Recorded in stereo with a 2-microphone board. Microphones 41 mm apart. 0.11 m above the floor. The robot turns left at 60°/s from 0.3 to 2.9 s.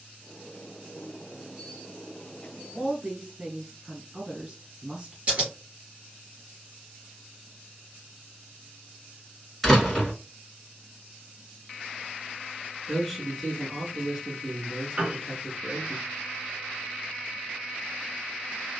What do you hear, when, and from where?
2.7 s a woman speaking: 25° right (ahead or behind), 1.4 m
5.3 s scissors: 40° right (ahead or behind), 2 m
9.6 s a door slam: centre (ahead or behind), 1.6 m
12.9 s a man speaking: centre (ahead or behind), 1.2 m
15.0 s a piano: 25° right (ahead or behind), 0.9 m